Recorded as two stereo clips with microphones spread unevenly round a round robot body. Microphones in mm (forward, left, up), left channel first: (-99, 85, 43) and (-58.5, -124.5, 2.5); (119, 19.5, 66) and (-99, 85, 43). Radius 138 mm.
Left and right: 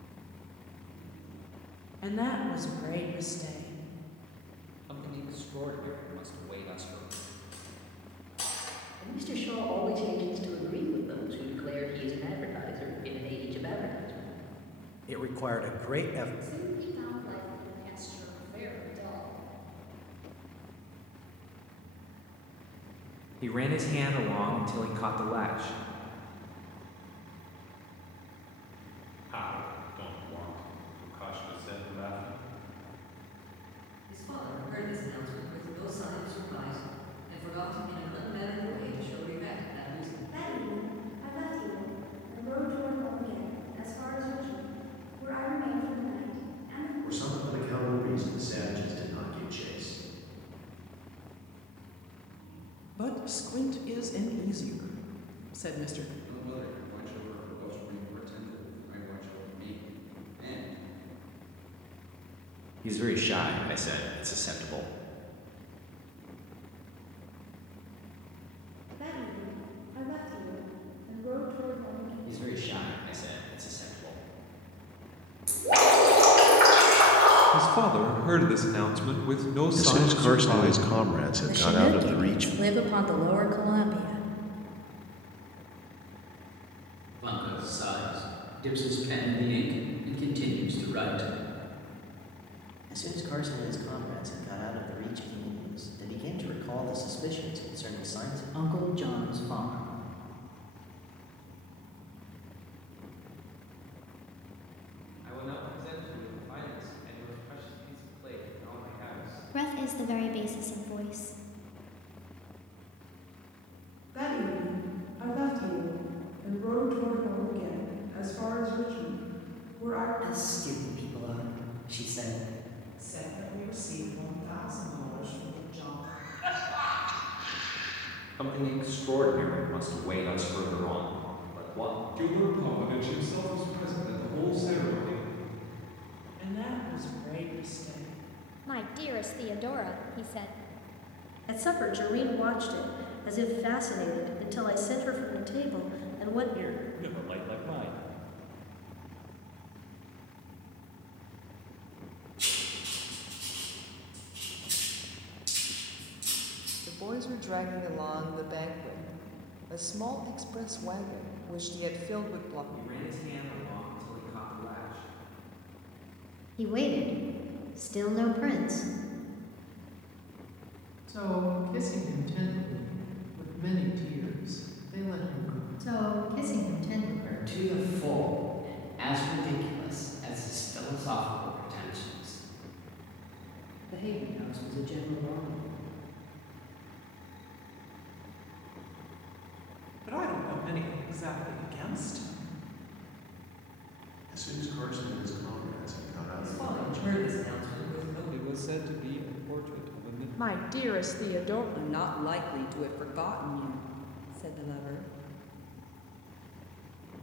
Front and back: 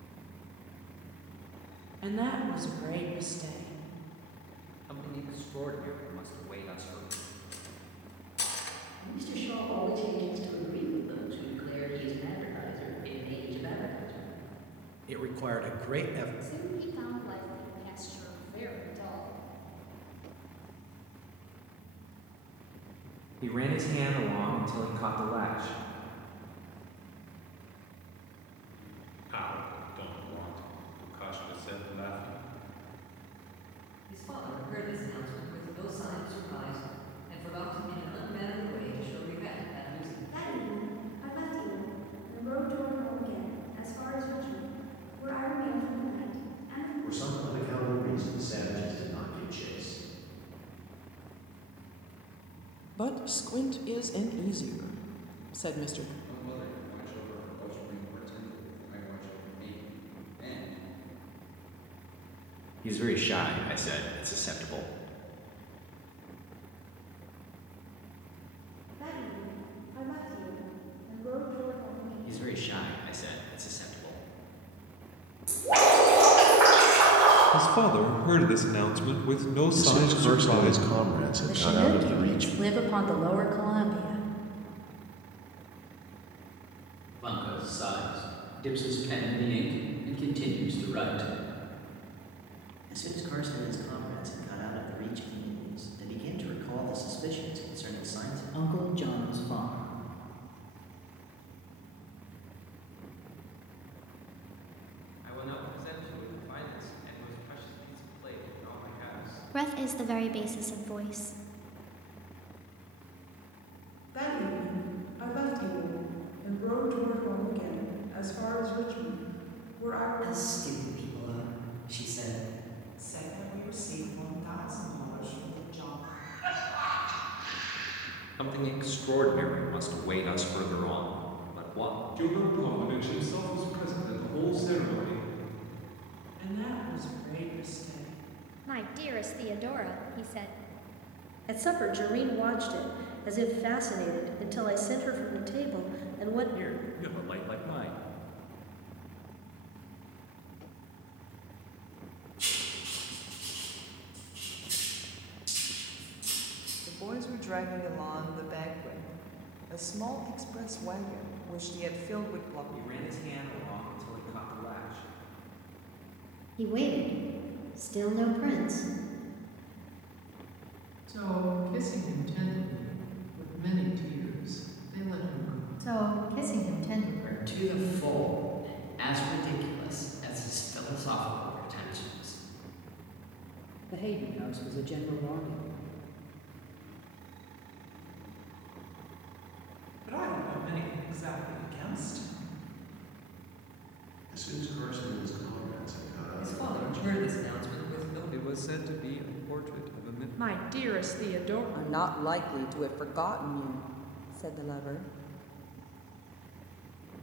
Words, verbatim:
And that was a great mistake. Something extraordinary must await us for. Mister Shaw always tends to agree with those who declare he is an advertiser in an age of advertisement. It required a great effort. Simply found life in the pasture very dull. He ran his hand along until he caught the latch. But squint is an easier, said Mister No mother can watch over our wellspring bartender. I watch over me. And he's very shy, I said. It's susceptible. That evening, I left you and rode toward home. He's very shy, I said. It's susceptible. His father heard this announcement with no sign of surprise. Carson and his comrades had got out of the region. Live upon the lower Columbia. Blanco sighs, dips his pen in the ink, and continues to write. As soon as Carson and his comrades had got out of the reach of the Indians, they began to recall the suspicions concerning signs of Uncle John's farm. Breath is the very basis of voice. That evening, I left you and rode toward home again, as far as Richmond, where I... As stupid people are, she said. Said that we received one thousand dollars from John. Something extraordinary must await us further on. But what? Gilbert Popovich himself was present at the whole ceremony. And that was a great mistake. My dearest Theodora, he said. At supper, Jareen watched it, as if fascinated, until I sent her from the table and went here. You have a light like mine. The boys were dragging along the banquet a small express wagon, which they had filled with blood. He ran his hand along until he caught the latch. He waited. Still no prince. So, kissing him tenderly, with many tears, they let him go. So, kissing him tenderly, to the full, as ridiculous as his philosophical pretensions. The Hayden house was a general longing. But I don't have anything exactly against him. As soon as Carson and his comrades had got out of the father heard this announcement. It was said to be a portrait of a myth. My dearest Theodora, I'm not likely to have forgotten you, said the lover.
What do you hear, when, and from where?
2.0 s a woman speaking: straight behind, 0.9 m
4.9 s a man speaking: 105° right, 1.1 m
7.1 s cutlery clinking: 30° left, 0.9 m
9.0 s a man speaking: 170° right, 2.5 m
15.1 s a man speaking: 175° right, 0.7 m
16.4 s a woman speaking: 40° right, 1.2 m
23.4 s a man speaking: 150° right, 0.7 m
29.3 s a man speaking: 10° left, 1.4 m
34.1 s a man speaking: 100° right, 3 m
40.3 s a woman speaking: 30° right, 2.5 m
47.0 s a man speaking: 95° right, 2.5 m
53.0 s a woman speaking: 50° left, 0.6 m
56.2 s a man speaking: 60° right, 1.6 m
62.8 s a man speaking: 100° right, 0.8 m
69.0 s a woman speaking: 125° right, 1.0 m
72.2 s a man speaking: 20° right, 1.0 m
75.5 s dripping: 115° right, 2.5 m
77.5 s a man speaking: 10° right, 0.6 m
79.8 s a man speaking: 155° right, 0.6 m
81.5 s a woman speaking: 115° right, 0.8 m
87.2 s a man speaking: 105° right, 2 m
92.9 s a man speaking: 175° left, 1.5 m
98.5 s a man speaking: 25° right, 0.8 m
105.2 s a man speaking: 5° left, 1.5 m
109.5 s a woman speaking: 85° left, 0.6 m
114.1 s a woman speaking: 5° left, 1.4 m
120.2 s a man speaking: 155° right, 1.6 m
123.0 s a woman speaking: 20° right, 3 m
126.0 s a cough: 140° right, 3 m
128.4 s a man speaking: 10° left, 1.0 m
132.2 s a man speaking: 40° right, 1.8 m
136.4 s a woman speaking: 160° left, 2.5 m
138.7 s a woman speaking: 170° left, 0.6 m
141.5 s a woman speaking: 120° left, 0.8 m
146.5 s a man speaking: 50° right, 0.6 m
152.4 s writing: 115° right, 3 m
156.9 s a woman speaking: 130° right, 0.7 m
162.7 s a man speaking: 25° left, 1.0 m
166.6 s a woman speaking: 160° right, 1.2 m
171.1 s a woman speaking: 175° right, 1.9 m
175.8 s a woman speaking: 65° left, 1.3 m
177.2 s a man speaking: 5° left, 1.6 m
183.9 s a man speaking: 50° left, 0.8 m
190.0 s a woman speaking: 165° right, 1.4 m
194.3 s a man speaking: straight behind, 2.5 m
196.4 s a man speaking: 15° left, 1.5 m
198.3 s a man speaking: 45° right, 0.5 m
200.4 s a woman speaking: straight behind, 0.7 m
201.7 s a woman speaking: 60° left, 0.5 m